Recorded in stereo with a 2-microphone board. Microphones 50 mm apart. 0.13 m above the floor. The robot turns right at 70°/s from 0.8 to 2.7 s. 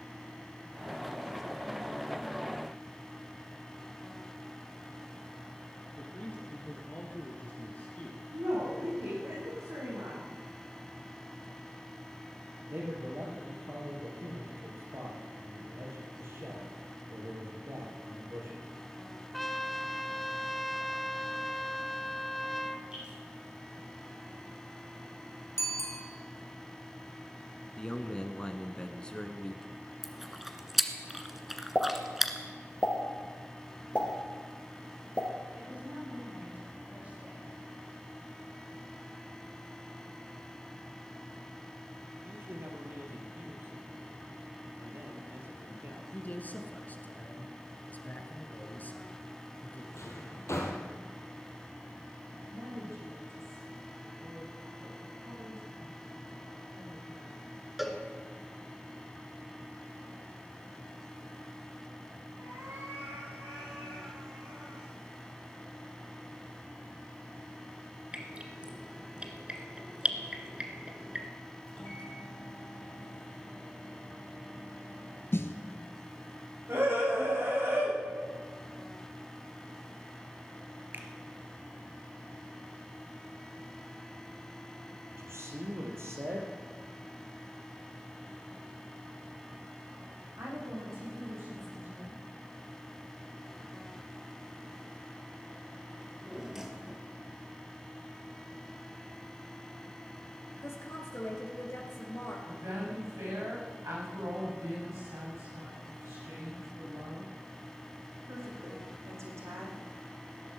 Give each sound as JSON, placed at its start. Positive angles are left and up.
{"t": 6.0, "sound": "a man speaking", "side_deg": 30, "distance_m": 1.7}
{"t": 8.3, "sound": "a woman speaking", "side_deg": -80, "distance_m": 6.0}
{"t": 12.7, "sound": "a man speaking", "side_deg": -55, "distance_m": 4.0}
{"t": 19.3, "sound": "a trumpet", "side_deg": 5, "distance_m": 0.8}
{"t": 22.9, "sound": "dripping", "side_deg": -20, "distance_m": 7.0}
{"t": 25.6, "sound": "a bicycle bell", "side_deg": 65, "distance_m": 2.5}
{"t": 27.8, "sound": "a man speaking", "side_deg": 20, "distance_m": 1.1}
{"t": 30.0, "sound": "chewing", "side_deg": 0, "distance_m": 1.4}
{"t": 31.8, "sound": "a pop", "side_deg": 30, "distance_m": 2.5}
{"t": 35.5, "sound": "a woman speaking", "side_deg": -30, "distance_m": 7.0}
{"t": 42.2, "sound": "a man speaking", "side_deg": -55, "distance_m": 3.0}
{"t": 46.1, "sound": "a man speaking", "side_deg": 35, "distance_m": 1.8}
{"t": 49.9, "sound": "a drawer", "side_deg": 70, "distance_m": 2.5}
{"t": 52.3, "sound": "a woman speaking", "side_deg": -70, "distance_m": 4.5}
{"t": 57.8, "sound": "a cowbell", "side_deg": -5, "distance_m": 1.9}
{"t": 62.4, "sound": "a cat meowing", "side_deg": -85, "distance_m": 7.5}
{"t": 68.1, "sound": "dripping", "side_deg": -25, "distance_m": 1.8}
{"t": 71.7, "sound": "a microwave", "side_deg": 25, "distance_m": 5.0}
{"t": 75.3, "sound": "a snare drum", "side_deg": 55, "distance_m": 1.0}
{"t": 76.7, "sound": "a scream", "side_deg": -60, "distance_m": 7.0}
{"t": 80.9, "sound": "a finger snap", "side_deg": -45, "distance_m": 2.0}
{"t": 85.1, "sound": "a man speaking", "side_deg": -65, "distance_m": 3.0}
{"t": 90.4, "sound": "a woman speaking", "side_deg": -60, "distance_m": 10.0}
{"t": 96.0, "sound": "a drawer", "side_deg": -10, "distance_m": 1.7}
{"t": 100.6, "sound": "a woman speaking", "side_deg": 55, "distance_m": 2.0}
{"t": 102.5, "sound": "a woman speaking", "side_deg": -70, "distance_m": 8.5}
{"t": 108.3, "sound": "a woman speaking", "side_deg": -70, "distance_m": 7.0}